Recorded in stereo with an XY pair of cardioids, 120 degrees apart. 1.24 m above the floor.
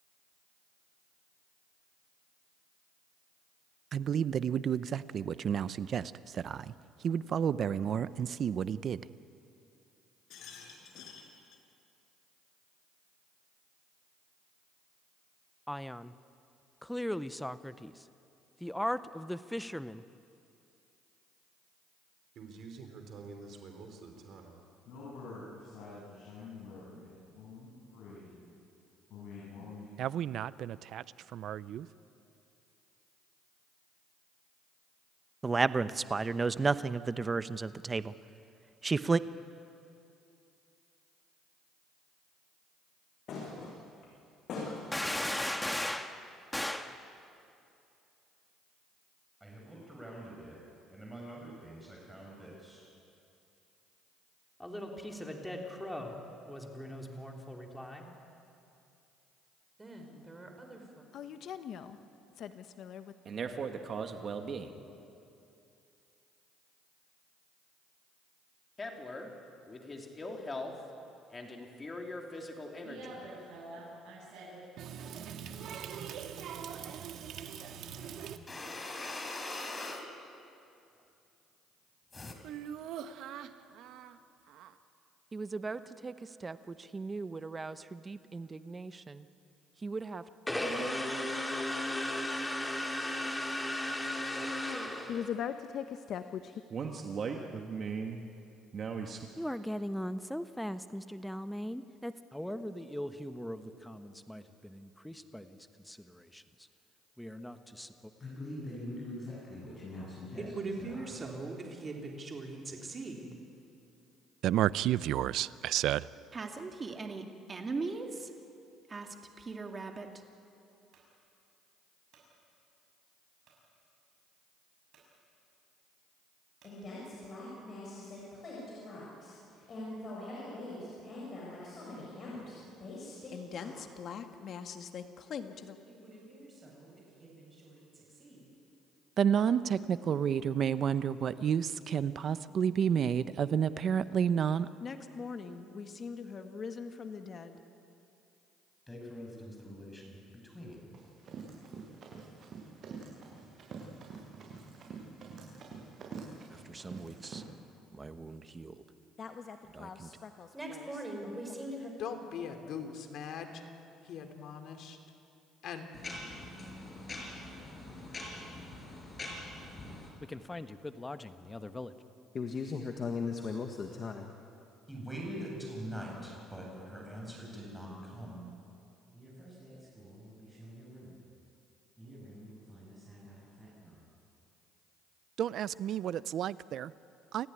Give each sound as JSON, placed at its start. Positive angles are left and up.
{"t": 3.9, "sound": "a man speaking", "azimuth_deg": -45, "distance_m": 0.7}
{"t": 10.3, "sound": "a rattle", "azimuth_deg": 65, "distance_m": 4.5}
{"t": 15.7, "sound": "a man speaking", "azimuth_deg": 5, "distance_m": 0.7}
{"t": 22.4, "sound": "a man speaking", "azimuth_deg": -55, "distance_m": 3.5}
{"t": 24.9, "sound": "a man speaking", "azimuth_deg": 65, "distance_m": 9.0}
{"t": 30.0, "sound": "a man speaking", "azimuth_deg": -60, "distance_m": 0.6}
{"t": 35.4, "sound": "a man speaking", "azimuth_deg": -20, "distance_m": 0.8}
{"t": 43.3, "sound": "a thud", "azimuth_deg": 55, "distance_m": 9.0}
{"t": 44.9, "sound": "a gunshot", "azimuth_deg": 10, "distance_m": 1.4}
{"t": 49.4, "sound": "a man speaking", "azimuth_deg": -5, "distance_m": 5.5}
{"t": 54.6, "sound": "a man speaking", "azimuth_deg": 5, "distance_m": 3.0}
{"t": 59.8, "sound": "a woman speaking", "azimuth_deg": -15, "distance_m": 4.5}
{"t": 61.1, "sound": "a woman speaking", "azimuth_deg": 60, "distance_m": 1.4}
{"t": 63.2, "sound": "a man speaking", "azimuth_deg": -40, "distance_m": 2.0}
{"t": 68.8, "sound": "a man speaking", "azimuth_deg": 25, "distance_m": 3.5}
{"t": 72.8, "sound": "a woman speaking", "azimuth_deg": -65, "distance_m": 9.0}
{"t": 74.8, "sound": "a running tap", "azimuth_deg": -60, "distance_m": 1.5}
{"t": 78.5, "sound": "breathing", "azimuth_deg": 20, "distance_m": 3.0}
{"t": 82.4, "sound": "laughter", "azimuth_deg": -65, "distance_m": 1.3}
{"t": 85.3, "sound": "a woman speaking", "azimuth_deg": -20, "distance_m": 0.8}
{"t": 90.5, "sound": "a blender", "azimuth_deg": 10, "distance_m": 2.5}
{"t": 95.1, "sound": "a woman speaking", "azimuth_deg": 55, "distance_m": 0.9}
{"t": 96.7, "sound": "a man speaking", "azimuth_deg": -40, "distance_m": 1.6}
{"t": 99.4, "sound": "a woman speaking", "azimuth_deg": 5, "distance_m": 0.7}
{"t": 102.3, "sound": "a man speaking", "azimuth_deg": 5, "distance_m": 1.3}
{"t": 108.2, "sound": "a man speaking", "azimuth_deg": 30, "distance_m": 9.0}
{"t": 110.4, "sound": "a woman speaking", "azimuth_deg": -25, "distance_m": 4.0}
{"t": 114.4, "sound": "a man speaking", "azimuth_deg": -65, "distance_m": 0.5}
{"t": 116.3, "sound": "a woman speaking", "azimuth_deg": -25, "distance_m": 2.0}
{"t": 120.9, "sound": "a clunk", "azimuth_deg": -60, "distance_m": 7.5}
{"t": 126.6, "sound": "a woman speaking", "azimuth_deg": 35, "distance_m": 7.5}
{"t": 133.3, "sound": "a woman speaking", "azimuth_deg": 50, "distance_m": 1.8}
{"t": 135.9, "sound": "a woman speaking", "azimuth_deg": -20, "distance_m": 8.5}
{"t": 139.2, "sound": "a woman speaking", "azimuth_deg": -45, "distance_m": 0.8}
{"t": 144.8, "sound": "a woman speaking", "azimuth_deg": 35, "distance_m": 1.6}
{"t": 148.9, "sound": "a man speaking", "azimuth_deg": 10, "distance_m": 6.5}
{"t": 150.9, "sound": "running footsteps", "azimuth_deg": -45, "distance_m": 7.5}
{"t": 156.5, "sound": "a man speaking", "azimuth_deg": -20, "distance_m": 1.3}
{"t": 159.2, "sound": "a woman speaking", "azimuth_deg": 40, "distance_m": 1.1}
{"t": 160.5, "sound": "a woman speaking", "azimuth_deg": -10, "distance_m": 5.0}
{"t": 162.0, "sound": "a woman speaking", "azimuth_deg": 65, "distance_m": 3.0}
{"t": 165.9, "sound": "ticking", "azimuth_deg": 25, "distance_m": 6.5}
{"t": 170.2, "sound": "a man speaking", "azimuth_deg": 15, "distance_m": 1.2}
{"t": 172.3, "sound": "a man speaking", "azimuth_deg": 40, "distance_m": 1.7}
{"t": 174.9, "sound": "a man speaking", "azimuth_deg": -5, "distance_m": 8.5}
{"t": 179.1, "sound": "a man speaking", "azimuth_deg": -10, "distance_m": 8.5}
{"t": 185.4, "sound": "a woman speaking", "azimuth_deg": -60, "distance_m": 0.5}